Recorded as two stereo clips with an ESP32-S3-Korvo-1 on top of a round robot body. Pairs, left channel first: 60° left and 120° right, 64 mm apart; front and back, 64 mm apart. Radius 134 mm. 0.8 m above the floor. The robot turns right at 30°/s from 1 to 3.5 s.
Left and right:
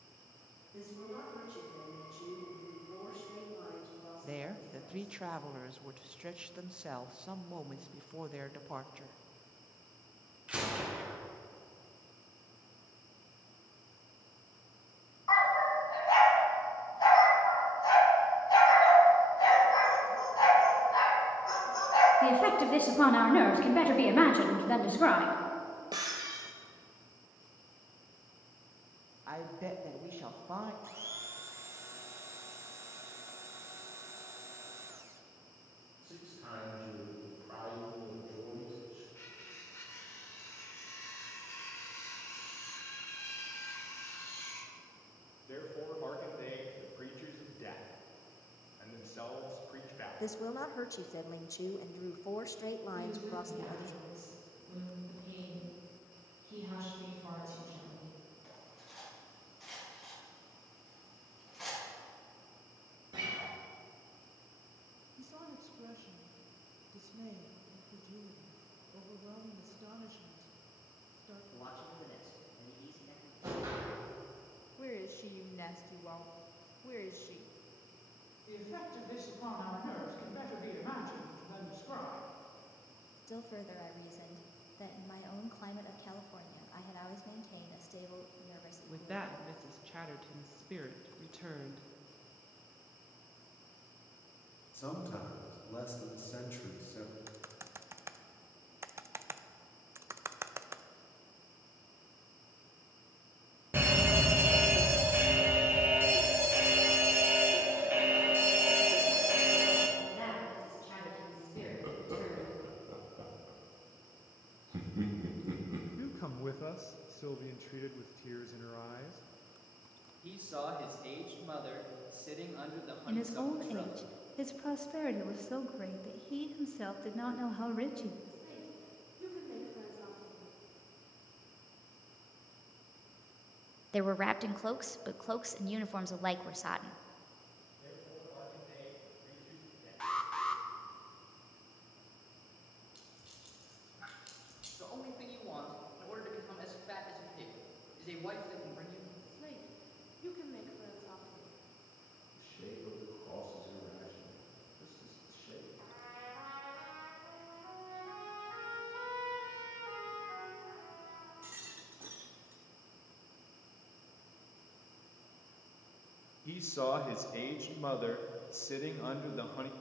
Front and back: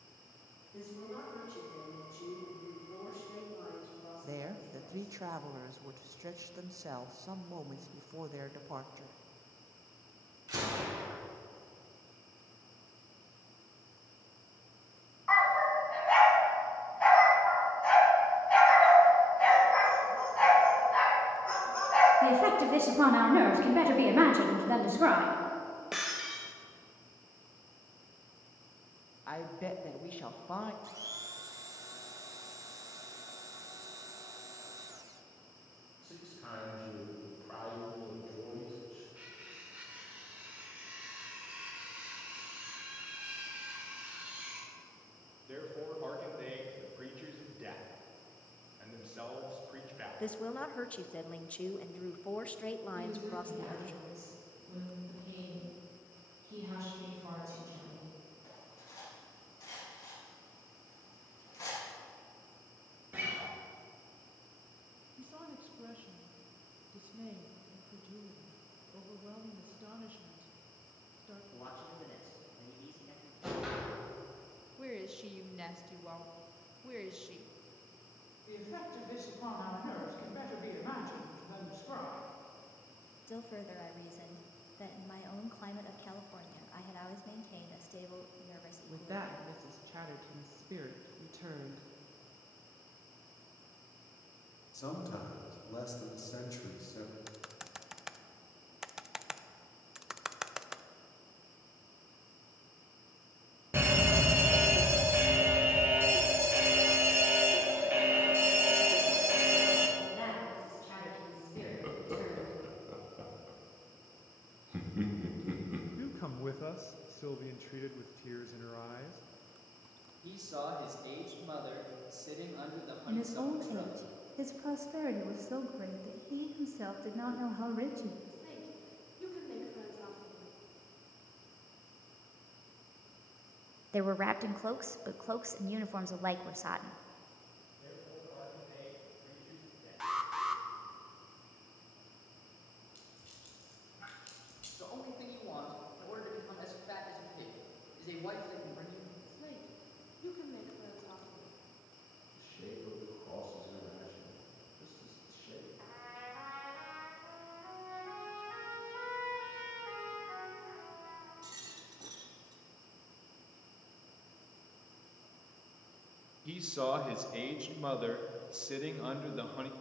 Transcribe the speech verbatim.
This will not hurt you very much. You will do four straight lines across the There, the three travelers were to stretch themselves some moments before their departure. The effect of this upon our nerves can better be imagined than described. I bet that we shall find... Six times your, your primal enjoyment. Therefore hearken they to the preachers of death, and themselves preach back. This will not hurt you, Fiddling Chew, and drew four straight lines across the other. With the pain, he hushed me far too gently. He saw an expression, dismay, incredulity, overwhelming astonishment. Start watching the nest, and easy Where is she, you nasty whelp? Where is she? The effect of this upon our nerves can better be imagined than described. Still further, I reasoned that in my own climate of California, I had always maintained a stable, nervous equilibrium. With that, Missus Chatterton's spirit returned. Sometimes less than centuries separate. With us, Sylvie entreated with tears in her eyes. He saw his aged mother sitting under the honeysuckle. In his old shrub. age, his prosperity was so great that he himself did not know how rich he was. Wait, you can make friends off of me. They were wrapped in cloaks, but cloaks and uniforms alike were satin. Therefore hearken they to the preachers of death. The only thing you want, in order to become as fat as a pig, is a wife that can bring you... Slate, you can make friends off of me. The shape of the cross is irrational, just as the shape. He saw his aged mother sitting under the honey...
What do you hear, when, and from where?
0.7 s a woman speaking: 70° right, 3 m; by 5.1 s 5° left, 3 m
4.2 s a woman speaking: 165° left, 0.7 m
10.5 s a gunshot: 170° left, 3 m
15.3 s a dog barking: 75° left, 2.0 m
22.2 s a woman speaking: 125° left, 1.7 m
25.9 s breaking glass: 100° right, 0.6 m
29.3 s a woman speaking: 65° right, 0.9 m
30.8 s a blender: 165° right, 0.8 m
36.0 s a man speaking: 75° right, 3.5 m
39.1 s cutlery clinking: 110° left, 1.9 m
45.5 s a man speaking: 110° left, 2 m
50.2 s a woman speaking: 65° left, 0.8 m
53.0 s a woman speaking: 155° right, 5.5 m
58.4 s cutlery clinking: 25° right, 5.5 m
63.1 s a guitar: 125° right, 3 m
65.2 s a woman speaking: 120° right, 1.5 m
71.5 s a man speaking: 50° left, 2 m
73.4 s a whoosh: 100° right, 6 m
74.8 s a woman speaking: 100° left, 1.1 m
78.5 s a woman speaking: 30° left, 2.5 m
83.3 s a woman speaking: 45° left, 1.1 m
88.9 s a woman speaking: 160° left, 0.7 m
94.7 s a man speaking: 10° left, 2.5 m
97.3 s typing on a keyboard: 100° right, 0.6 m
103.7 s a fire alarm: 155° right, 2 m
110.0 s a woman speaking: 40° left, 5 m
111.6 s laughter: 120° right, 1.7 m
116.0 s a man speaking: 35° left, 0.6 m
120.2 s a man speaking: 175° left, 2.0 m
123.1 s a woman speaking: 140° left, 1.0 m
128.2 s a woman speaking: 75° right, 4 m
133.9 s a woman speaking: 150° left, 0.6 m
137.8 s a man speaking: straight ahead, 4.5 m
140.0 s an alarm: 110° left, 1.5 m
142.9 s a rattle: 45° right, 0.6 m
144.8 s a man speaking: 20° right, 2.5 m
149.2 s a woman speaking: 10° right, 1.9 m
152.3 s a man speaking: 25° left, 4.5 m
155.8 s a trumpet: 125° right, 1.6 m
161.4 s a rattle: 175° right, 0.9 m
166.4 s a man speaking: 105° left, 1.2 m